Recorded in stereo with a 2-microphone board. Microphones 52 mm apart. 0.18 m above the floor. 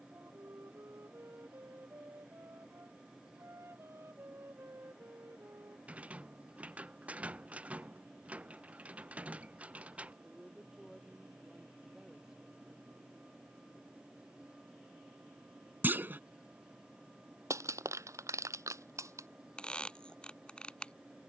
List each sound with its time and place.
0.1 s a flute: 55° right (ahead or behind)
5.9 s a rattle: 25° right (ahead or behind)
10.2 s a woman speaking: 10° right (ahead or behind)
15.8 s a clunk: 45° right (ahead or behind)
17.5 s crushing: 85° right
19.6 s a squeak: 20° left (ahead or behind)